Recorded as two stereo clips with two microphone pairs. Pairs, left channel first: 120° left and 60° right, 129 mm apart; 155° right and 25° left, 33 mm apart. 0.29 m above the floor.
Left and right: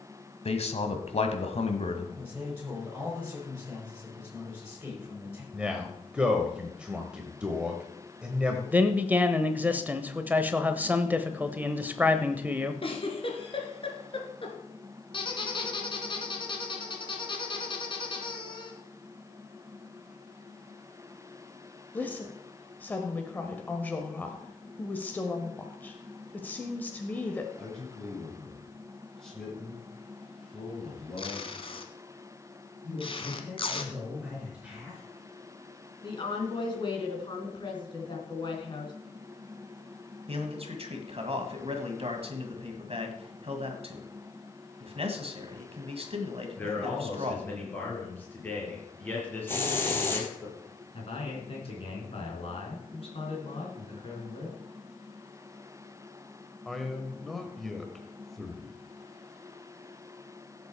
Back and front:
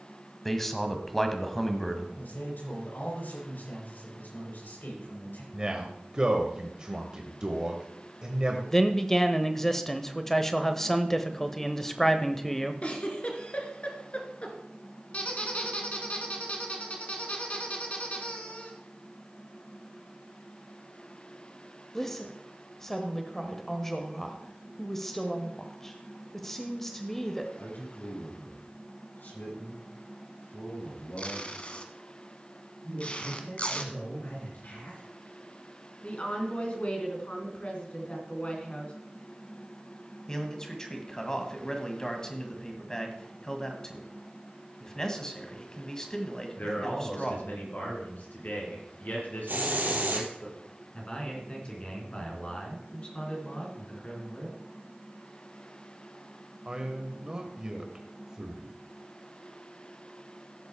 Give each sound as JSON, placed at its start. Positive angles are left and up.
{"t": 0.5, "sound": "a man speaking", "azimuth_deg": 135, "distance_m": 1.5}
{"t": 2.2, "sound": "a man speaking", "azimuth_deg": -135, "distance_m": 8.0}
{"t": 5.5, "sound": "a man speaking", "azimuth_deg": 5, "distance_m": 1.5}
{"t": 8.7, "sound": "a man speaking", "azimuth_deg": -105, "distance_m": 0.9}
{"t": 12.8, "sound": "a giggle", "azimuth_deg": 160, "distance_m": 1.9}
{"t": 15.1, "sound": "a squeak", "azimuth_deg": 165, "distance_m": 2.0}
{"t": 21.9, "sound": "a woman speaking", "azimuth_deg": 165, "distance_m": 1.4}
{"t": 27.6, "sound": "a man speaking", "azimuth_deg": -160, "distance_m": 5.0}
{"t": 31.2, "sound": "tape being pulled", "azimuth_deg": 160, "distance_m": 1.3}
{"t": 32.8, "sound": "a man speaking", "azimuth_deg": -140, "distance_m": 5.5}
{"t": 36.0, "sound": "a woman speaking", "azimuth_deg": 165, "distance_m": 3.5}
{"t": 40.3, "sound": "a man speaking", "azimuth_deg": -85, "distance_m": 2.0}
{"t": 46.6, "sound": "a man speaking", "azimuth_deg": -165, "distance_m": 5.0}
{"t": 49.5, "sound": "a hiss", "azimuth_deg": 45, "distance_m": 2.0}
{"t": 50.9, "sound": "a man speaking", "azimuth_deg": 155, "distance_m": 3.5}
{"t": 56.6, "sound": "a man speaking", "azimuth_deg": 30, "distance_m": 1.5}